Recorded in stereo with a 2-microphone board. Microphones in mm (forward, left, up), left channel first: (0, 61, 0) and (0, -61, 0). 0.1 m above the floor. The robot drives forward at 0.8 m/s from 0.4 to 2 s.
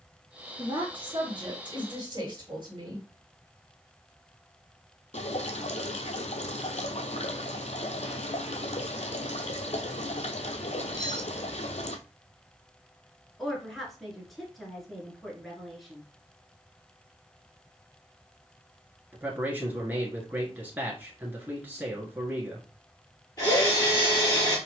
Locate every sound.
0.6 s a woman speaking: 40° right (ahead or behind), 2 m
5.1 s dripping: 75° left (ahead or behind), 0.6 m
11.0 s cutlery clinking: 35° left (ahead or behind), 0.9 m
13.4 s a woman speaking: centre (ahead or behind), 1.5 m
19.1 s a man speaking: 15° right (ahead or behind), 1.3 m
23.4 s a drill: 35° left (ahead or behind), 3 m